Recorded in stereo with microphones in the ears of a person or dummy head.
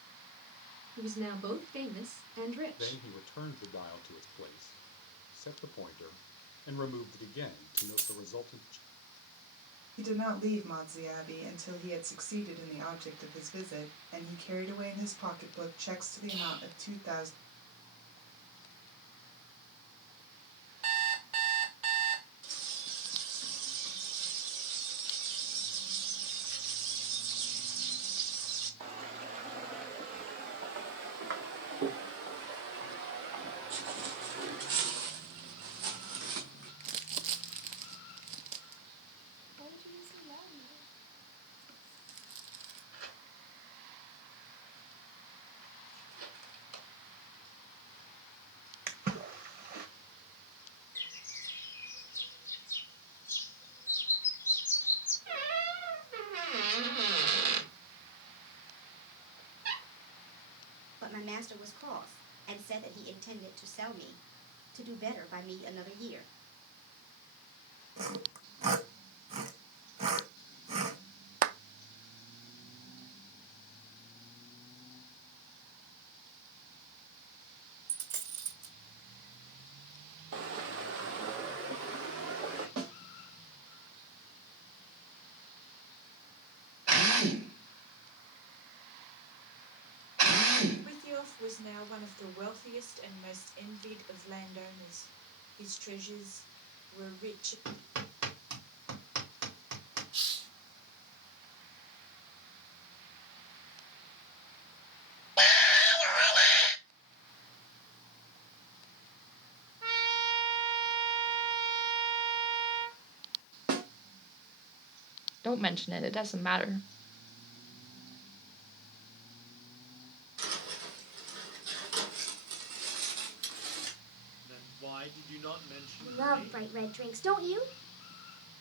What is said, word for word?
He was now both famous and rich. Then he returned the dial to its place, set the pointer, and removed it again to note the resultant change. He did not leave Maudsley Abbey until he had succeeded in the object of his visit, and he carried away in his pocketbook checks to the amount of two thousand. But my master was cross, and said that he intended to sell me, to do better by me another year. Was now one of the wealthiest and most envied of landowners. His treasures were rich. Don't mention it, it doesn't matter. Why did you not mention the name? Love bright red drinks, don't you?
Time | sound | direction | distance
1.0 | a woman speaking | 80° right | 4.5 m
2.8 | a man speaking | 70° left (ahead or behind) | 0.7 m
7.8 | a dropped coin | 15° right (ahead or behind) | 2.5 m
10.0 | a woman speaking | 70° right (ahead or behind) | 3 m
16.3 | whispering | 25° right (ahead or behind) | 1.4 m
20.8 | an alarm clock | 35° right (ahead or behind) | 1.8 m
22.4 | a bird | 75° right (ahead or behind) | 1.6 m
28.8 | footsteps | 40° right (ahead or behind) | 2.5 m
33.7 | footsteps | 60° right (ahead or behind) | 2.5 m
36.8 | crumpling | 35° right (ahead or behind) | 1.2 m
42.9 | tearing paper | 80° right | 5 m
48.9 | a splash | 50° right (ahead or behind) | 1.2 m
51.0 | a bird | 15° left (ahead or behind) | 0.5 m
55.3 | a squeak | 50° right (ahead or behind) | 2 m
61.0 | a woman speaking | 80° right | 3.5 m
68.0 | sawing | 35° right (ahead or behind) | 1.1 m
71.4 | a clap | 50° right (ahead or behind) | 0.6 m
77.9 | a dropped coin | 75° right (ahead or behind) | 4.5 m
80.3 | footsteps | 60° right (ahead or behind) | 2.5 m
82.8 | a snare drum | 75° right (ahead or behind) | 3 m
86.9 | a drill | 90° right | 5 m
90.8 | a woman speaking | 80° right | 4.5 m
97.7 | hammering | 80° right | 4 m
100.1 | a hiss | 30° right (ahead or behind) | 1.7 m
105.4 | a shout | centre (ahead or behind) | 0.6 m
109.8 | a trumpet | 20° right (ahead or behind) | 1.2 m
113.7 | a snare drum | 60° right (ahead or behind) | 1.4 m
115.4 | a woman speaking | 5° left (ahead or behind) | 0.9 m
120.4 | footsteps | 60° right (ahead or behind) | 3 m
124.4 | a woman speaking | 80° right | 2 m
126.0 | a woman speaking | 65° right (ahead or behind) | 1.6 m